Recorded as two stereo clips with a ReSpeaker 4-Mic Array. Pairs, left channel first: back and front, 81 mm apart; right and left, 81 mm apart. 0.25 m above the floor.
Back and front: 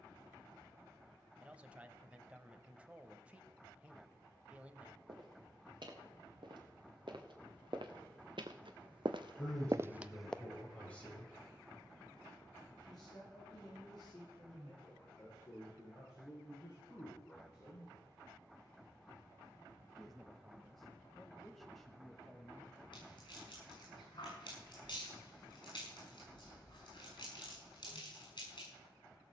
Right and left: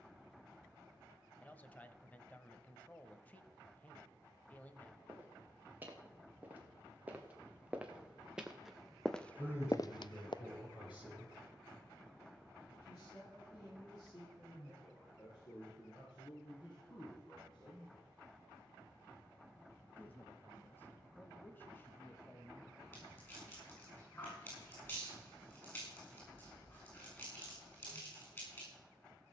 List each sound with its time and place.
1.4 s a man speaking: 50° right, 1.0 m
5.1 s footsteps: 25° left, 3.5 m; by 10.3 s 100° right, 0.6 m
9.3 s a man speaking: 110° right, 8 m
12.8 s a man speaking: 140° right, 8.5 m
14.8 s a man speaking: 125° right, 5 m
20.0 s a man speaking: 95° right, 1.1 m
22.9 s a rattle: 155° right, 7 m